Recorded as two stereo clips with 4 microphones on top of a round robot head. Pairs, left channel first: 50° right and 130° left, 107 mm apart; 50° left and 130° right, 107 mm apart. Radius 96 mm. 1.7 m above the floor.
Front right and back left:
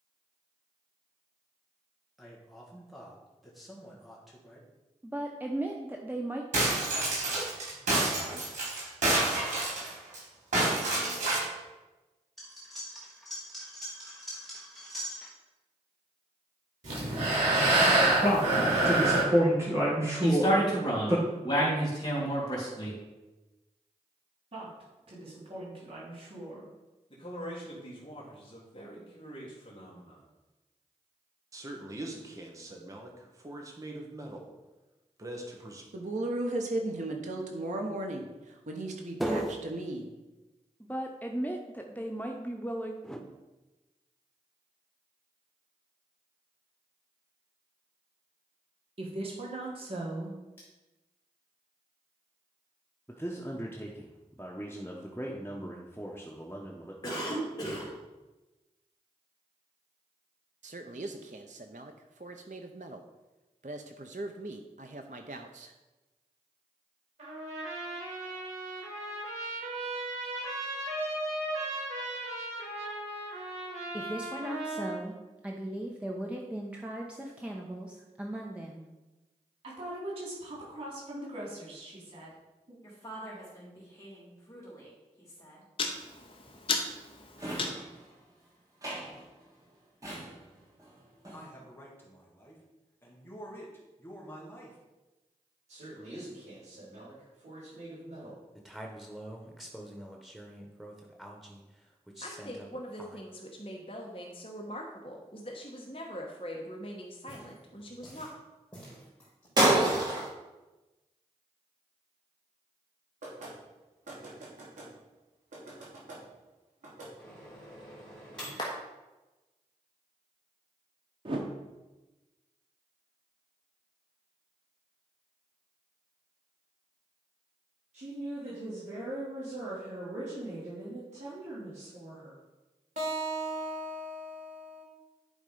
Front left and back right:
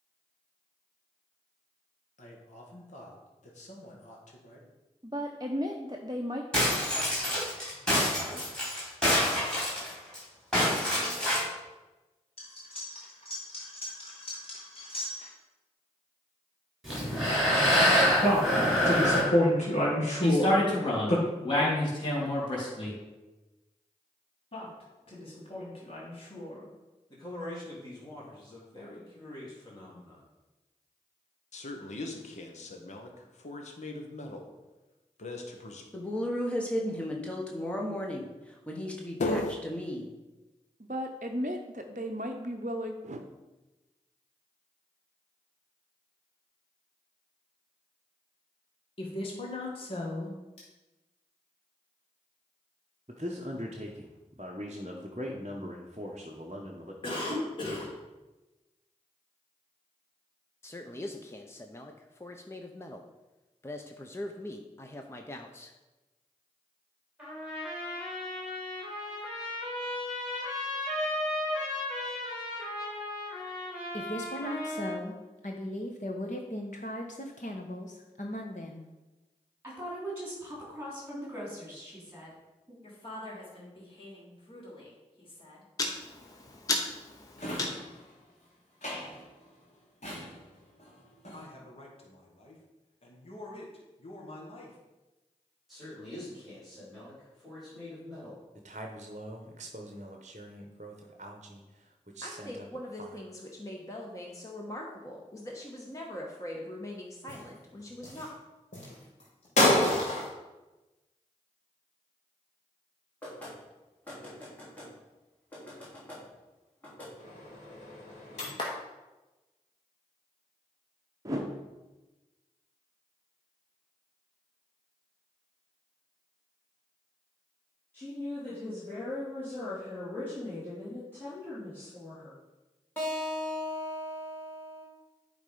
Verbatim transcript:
but admit that they might. To disappoint you, I'm He sure. started to run, But wagging his tail more briskly. not to disappoint you, I'm sure. The coloration of these waters is a very curious phenomenon. Certainly is a can, said Melnick, for it's made of metal. But as to pres- The Boolaroo has hidden him until tomorrow morning, when he's to be patched to me. But admit that they might be willing. If this were not so, But this undertaking, by reason of the great number and force of the London military. Certainly is a can, said Melnick, for it's made of metal. But as to preserved meat, I have my doubts. if this were not so, I believe there would have been tribes of cannibals among them. I thought I would just pop across from the grocer's, she said. Your father has been behaving brutally, he said. I have a right to my life, and you're it. You're my life. Certainly is a can, said Melnick, for it's made of metal. The tide was low, exposing a luxuriant growth of algae, which I sent think up one of the fire. things which made Belvane so remarkable was that she was never afraid of remaining silent when she was not. She knew that his very reserve had originated in a tenderness for her.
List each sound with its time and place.
2.2 s a man speaking: 40° left, 1.6 m
5.0 s a woman speaking: 165° right, 0.6 m
6.5 s breaking glass: 135° left, 4.5 m
12.4 s cutlery clinking: 35° left, 0.9 m
16.8 s breathing: 145° left, 4 m
18.2 s a woman speaking: 65° left, 2 m
20.2 s a man speaking: 5° left, 3.5 m
24.5 s a woman speaking: 90° left, 3 m
27.1 s a man speaking: 5° right, 1.9 m
31.5 s a man speaking: 65° left, 1.2 m
35.9 s a woman speaking: 135° left, 1.4 m
39.2 s tapping: 40° left, 0.6 m
40.8 s a woman speaking: 125° right, 0.6 m
43.0 s a whoosh: 135° right, 0.6 m
49.0 s a woman speaking: 90° left, 1.9 m
50.6 s cutlery clinking: 20° left, 1.4 m
53.1 s a man speaking: 115° right, 0.6 m
57.0 s a cough: 5° left, 3 m
60.6 s a man speaking: 120° left, 0.5 m
67.2 s a trumpet: 150° left, 3 m
73.9 s a woman speaking: 50° left, 0.8 m
79.6 s a woman speaking: 160° left, 3.5 m
82.8 s a woman speaking: 15° left, 3.5 m
85.8 s ticking: 5° right, 0.7 m
87.4 s a drawer: 70° left, 1.5 m
91.3 s a man speaking: 20° left, 1.9 m
95.7 s a man speaking: 145° left, 4.5 m
98.5 s a man speaking: 145° right, 0.8 m
102.2 s a woman speaking: 10° right, 1.0 m
107.3 s footsteps: 50° left, 3 m; by 109.5 s 20° left, 4 m
109.6 s breaking glass: 75° left, 1.8 m
113.2 s knocking: 130° left, 3 m
117.2 s a microwave: 30° left, 3 m
118.6 s a clap: 5° left, 1.3 m
121.2 s a whoosh: 175° left, 0.8 m
127.9 s a woman speaking: 125° left, 3.5 m
133.0 s a guitar: 125° left, 1.7 m